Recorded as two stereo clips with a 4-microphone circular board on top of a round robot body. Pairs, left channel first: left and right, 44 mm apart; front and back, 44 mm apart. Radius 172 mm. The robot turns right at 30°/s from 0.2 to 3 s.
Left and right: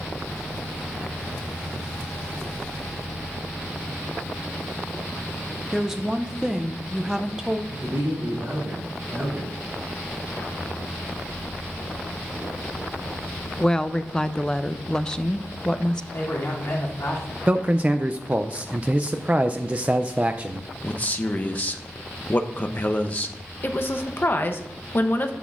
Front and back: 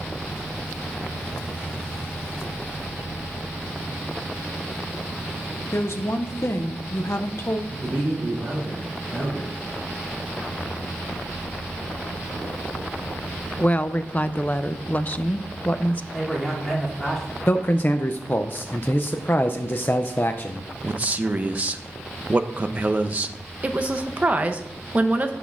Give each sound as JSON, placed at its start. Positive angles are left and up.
{"t": 5.7, "sound": "a woman speaking", "azimuth_deg": -10, "distance_m": 0.6}
{"t": 7.7, "sound": "a man speaking", "azimuth_deg": -135, "distance_m": 2.5}
{"t": 13.6, "sound": "a woman speaking", "azimuth_deg": 20, "distance_m": 0.6}
{"t": 16.1, "sound": "a man speaking", "azimuth_deg": 90, "distance_m": 2.5}
{"t": 17.5, "sound": "a man speaking", "azimuth_deg": -35, "distance_m": 0.5}
{"t": 20.8, "sound": "a man speaking", "azimuth_deg": 135, "distance_m": 0.7}
{"t": 23.6, "sound": "a woman speaking", "azimuth_deg": 125, "distance_m": 0.8}